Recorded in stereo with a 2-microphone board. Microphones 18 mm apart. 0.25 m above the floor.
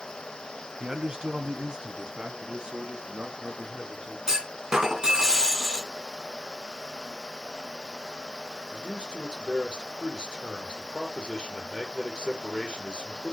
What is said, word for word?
He understood on the instant the fact that his soldiers did not comprehend the truth. Reduced to its barest, crudest terms, the proposition of magnetic separation is simplistic.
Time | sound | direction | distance
0.8 | a man speaking | 30° right (ahead or behind) | 1.1 m
4.3 | a clunk | 25° right (ahead or behind) | 2.5 m
8.7 | a man speaking | 45° left (ahead or behind) | 4 m